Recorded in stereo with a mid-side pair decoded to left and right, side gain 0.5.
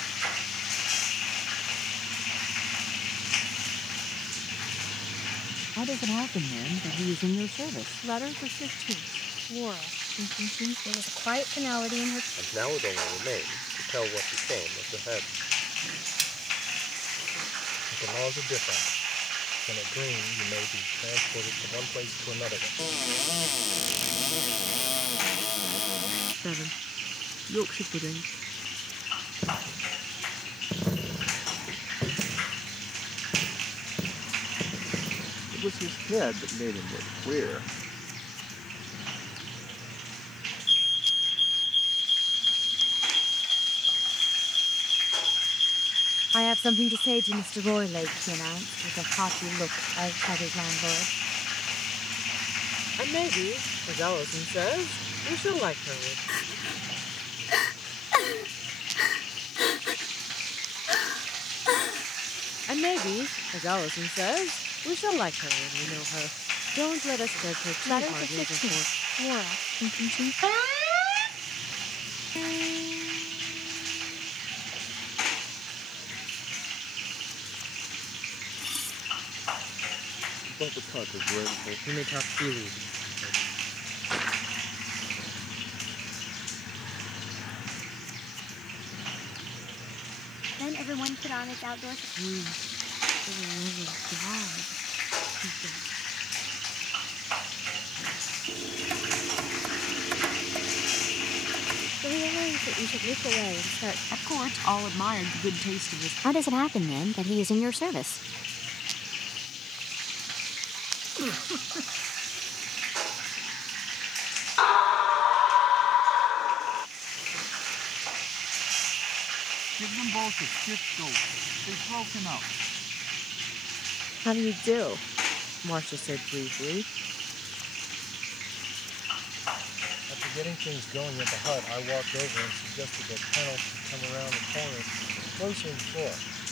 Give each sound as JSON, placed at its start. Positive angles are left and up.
{"t": 5.8, "sound": "a woman speaking", "azimuth_deg": 30}
{"t": 8.0, "sound": "a woman speaking", "azimuth_deg": 40}
{"t": 10.8, "sound": "a woman speaking", "azimuth_deg": 15}
{"t": 12.4, "sound": "a man speaking", "azimuth_deg": 5}
{"t": 16.2, "sound": "frying", "azimuth_deg": -25}
{"t": 17.9, "sound": "a man speaking", "azimuth_deg": 50}
{"t": 22.8, "sound": "a cupboard door", "azimuth_deg": 35}
{"t": 26.4, "sound": "a woman speaking", "azimuth_deg": -15}
{"t": 29.4, "sound": "a dropped coin", "azimuth_deg": 0}
{"t": 35.5, "sound": "a man speaking", "azimuth_deg": 10}
{"t": 40.7, "sound": "a fire alarm", "azimuth_deg": 10}
{"t": 46.3, "sound": "a woman speaking", "azimuth_deg": 10}
{"t": 53.0, "sound": "a woman speaking", "azimuth_deg": 55}
{"t": 56.3, "sound": "crying", "azimuth_deg": 65}
{"t": 62.7, "sound": "a woman speaking", "azimuth_deg": 35}
{"t": 67.8, "sound": "a woman speaking", "azimuth_deg": 70}
{"t": 70.4, "sound": "an alarm", "azimuth_deg": -70}
{"t": 72.3, "sound": "a guitar", "azimuth_deg": 35}
{"t": 78.6, "sound": "dishes clattering", "azimuth_deg": 10}
{"t": 80.5, "sound": "a man speaking", "azimuth_deg": 60}
{"t": 81.9, "sound": "a man speaking", "azimuth_deg": -15}
{"t": 84.1, "sound": "footsteps", "azimuth_deg": -15}
{"t": 90.6, "sound": "a woman speaking", "azimuth_deg": 50}
{"t": 92.2, "sound": "a woman speaking", "azimuth_deg": 0}
{"t": 98.5, "sound": "typing on a keyboard", "azimuth_deg": -50}
{"t": 102.0, "sound": "a woman speaking", "azimuth_deg": 50}
{"t": 104.1, "sound": "a woman speaking", "azimuth_deg": 50}
{"t": 106.2, "sound": "a woman speaking", "azimuth_deg": 25}
{"t": 111.2, "sound": "a giggle", "azimuth_deg": -25}
{"t": 114.6, "sound": "a scream", "azimuth_deg": 60}
{"t": 119.8, "sound": "a man speaking", "azimuth_deg": -55}
{"t": 124.2, "sound": "a woman speaking", "azimuth_deg": 30}
{"t": 130.1, "sound": "a man speaking", "azimuth_deg": 35}